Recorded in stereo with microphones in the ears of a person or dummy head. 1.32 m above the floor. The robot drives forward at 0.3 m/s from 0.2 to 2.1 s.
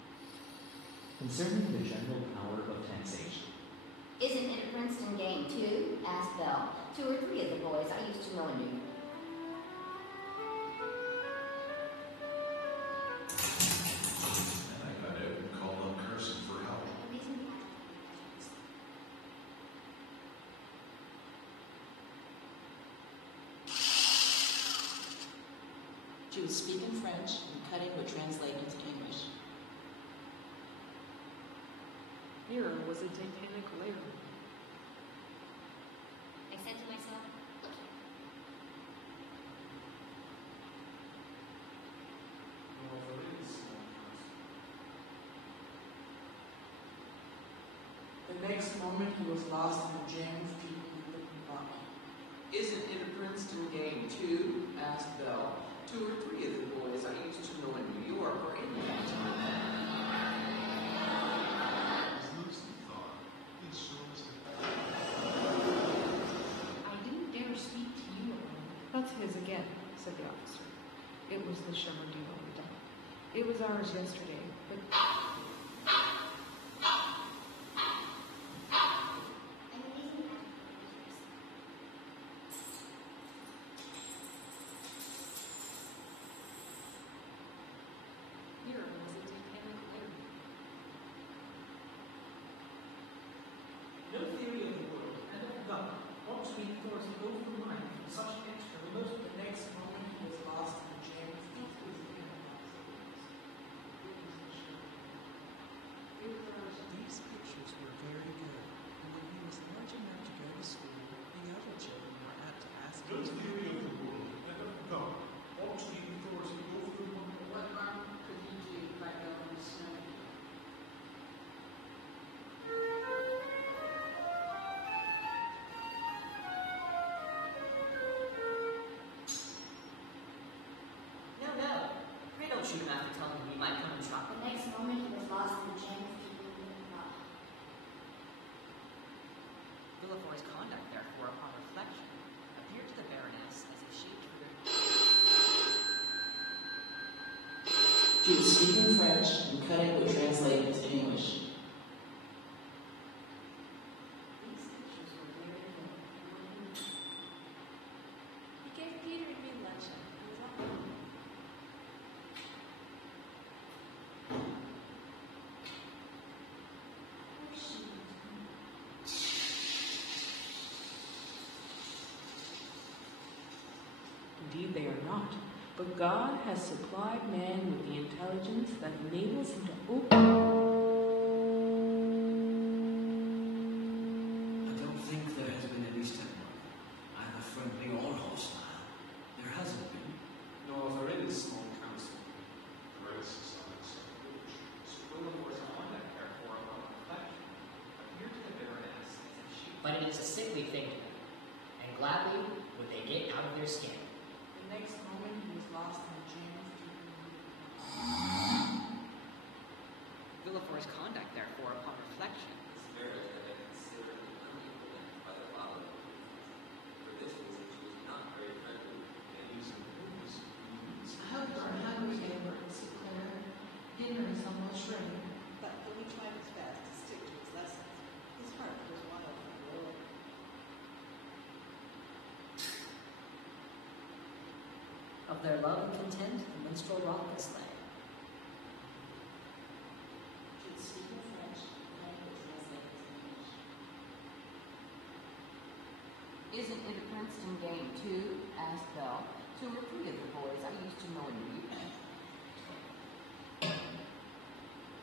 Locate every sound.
1.2 s a man speaking: 5° right (ahead or behind), 0.5 m
4.2 s a woman speaking: 15° left (ahead or behind), 1.2 m
8.8 s a flute: 25° left (ahead or behind), 0.6 m
13.3 s typing on a keyboard: 40° left (ahead or behind), 1.3 m
14.7 s a man speaking: 50° left (ahead or behind), 2.5 m
16.9 s a woman speaking: 60° right (ahead or behind), 1.6 m
23.7 s sawing: 75° left (ahead or behind), 0.5 m
26.3 s a woman speaking: 75° left (ahead or behind), 0.9 m
32.5 s a woman speaking: 45° right (ahead or behind), 0.6 m
36.5 s a woman speaking: 50° left (ahead or behind), 0.9 m
42.7 s a man speaking: 40° left (ahead or behind), 2.5 m
48.3 s a woman speaking: 25° right (ahead or behind), 1.9 m
52.5 s a woman speaking: 75° left (ahead or behind), 1.7 m
58.7 s a microwave: 60° left (ahead or behind), 2.5 m
62.1 s a man speaking: 25° left (ahead or behind), 0.9 m
64.5 s a sliding door: 75° left (ahead or behind), 1.5 m
66.8 s a woman speaking: 25° left (ahead or behind), 1.0 m
68.9 s a woman speaking: 25° left (ahead or behind), 0.5 m
74.9 s ticking: 40° left (ahead or behind), 1.4 m
79.7 s a woman speaking: 55° left (ahead or behind), 1.5 m
82.5 s a dropped coin: 50° left (ahead or behind), 2.5 m
88.6 s a woman speaking: 65° left (ahead or behind), 0.8 m
94.1 s a man speaking: 20° right (ahead or behind), 2 m
99.2 s a woman speaking: 45° left (ahead or behind), 1.4 m
101.5 s a woman speaking: 85° left, 1.7 m
106.9 s a woman speaking: 75° right (ahead or behind), 0.5 m
113.0 s a man speaking: 45° right (ahead or behind), 1.6 m
117.3 s a woman speaking: 65° left (ahead or behind), 2 m
122.6 s a flute: 15° right (ahead or behind), 1.9 m
129.3 s cutlery clinking: 15° left (ahead or behind), 2.5 m
131.4 s a man speaking: 55° right (ahead or behind), 1.0 m
134.3 s a woman speaking: 20° right (ahead or behind), 0.9 m
140.0 s a man speaking: 85° right, 0.6 m
144.7 s a phone ringing: 5° right (ahead or behind), 0.6 m
148.2 s a woman speaking: 5° left (ahead or behind), 2.5 m
154.4 s a woman speaking: 25° right (ahead or behind), 1.8 m
156.8 s a microwave: 30° left (ahead or behind), 2.5 m
158.7 s a woman speaking: 45° right (ahead or behind), 0.6 m
160.6 s a cupboard door: 45° left (ahead or behind), 1.3 m
167.2 s a woman speaking: 25° left (ahead or behind), 2.5 m
169.1 s frying: 15° left (ahead or behind), 2.5 m
174.4 s a woman speaking: 10° right (ahead or behind), 0.5 m
180.1 s a guitar: 35° left (ahead or behind), 0.8 m
184.7 s a man speaking: 40° left (ahead or behind), 1.0 m
190.6 s a man speaking: 70° left (ahead or behind), 1.7 m
192.9 s a man speaking: 15° left (ahead or behind), 1.7 m
195.1 s a man speaking: 15° right (ahead or behind), 1.8 m
199.8 s a man speaking: 50° right (ahead or behind), 0.5 m
204.6 s a woman speaking: 15° right (ahead or behind), 1.2 m
207.8 s snoring: 15° left (ahead or behind), 1.1 m
210.4 s a man speaking: 60° left (ahead or behind), 0.5 m
212.7 s a man speaking: 40° right (ahead or behind), 1.7 m
219.4 s a man speaking: 75° left (ahead or behind), 1.3 m
221.2 s a woman speaking: 55° left (ahead or behind), 2 m
225.6 s a woman speaking: 35° right (ahead or behind), 0.7 m
232.6 s chewing: 35° right (ahead or behind), 1.1 m
235.3 s a man speaking: 80° left, 1.0 m
240.6 s a woman speaking: 55° left (ahead or behind), 3 m
246.5 s a woman speaking: 5° left (ahead or behind), 0.6 m
251.7 s a clink: 25° left (ahead or behind), 1.0 m